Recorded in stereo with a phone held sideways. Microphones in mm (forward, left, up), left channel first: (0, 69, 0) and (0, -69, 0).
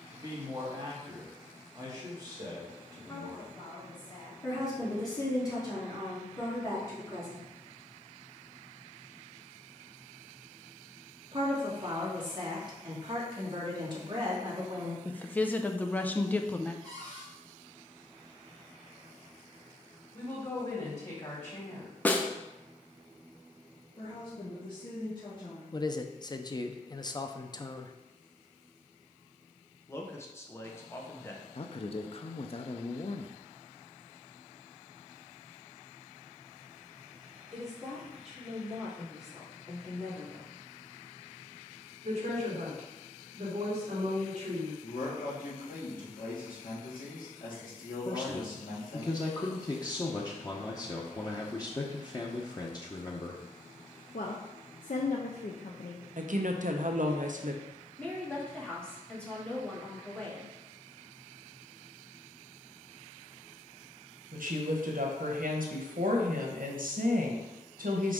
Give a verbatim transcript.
be more accurate. I should say to be more accurate. Her husband, with a soothing touch on her arm, brought her back to the present. Part of the flour was sacked and part converted into bread by the wind. With the visit of the Russian diplomat. We will go in and take our chair. Her husband, with a soothing touch on her. What is it? Said Jude, in a softened tone. Locust's legs often dead. How could it have come without any warning? It is that which you know not in yourself and can never know. The treasure hunt, the voice among the trees. You are about you cling to Fraser's fantasies as the steel artist meant them. Because I couldn't take so much upon myself when I have respected family friends to remember. Well, send number three company. I cannot tell how long I slept. Mary left the house and saw no one on her way. But she lifted up her hands before him and sang till he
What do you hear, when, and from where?
0.1 s a man speaking: 25° right (ahead or behind), 2.5 m
3.0 s a woman speaking: 35° left (ahead or behind), 3 m
4.4 s a woman speaking: 30° left (ahead or behind), 3.5 m
11.3 s a woman speaking: 35° right (ahead or behind), 2.5 m
15.1 s a woman speaking: 10° left (ahead or behind), 0.6 m
16.8 s a cupboard door: 30° right (ahead or behind), 3 m
20.1 s a woman speaking: 50° left (ahead or behind), 2.5 m
22.1 s a snare drum: 10° left (ahead or behind), 0.7 m
24.0 s a woman speaking: 35° left (ahead or behind), 1.8 m
25.7 s a man speaking: 30° left (ahead or behind), 0.6 m
29.9 s a man speaking: 20° left (ahead or behind), 1.2 m
31.6 s a man speaking: 45° left (ahead or behind), 0.6 m
37.5 s a woman speaking: centre (ahead or behind), 3.5 m
42.0 s a woman speaking: 55° right (ahead or behind), 2.5 m
44.8 s a man speaking: 80° left, 2.5 m
48.0 s a man speaking: 30° left (ahead or behind), 0.9 m
54.1 s a woman speaking: 70° left (ahead or behind), 0.7 m
56.2 s a woman speaking: 70° right (ahead or behind), 0.6 m
58.0 s a woman speaking: 10° left (ahead or behind), 2.5 m
64.3 s a woman speaking: 85° right, 1.3 m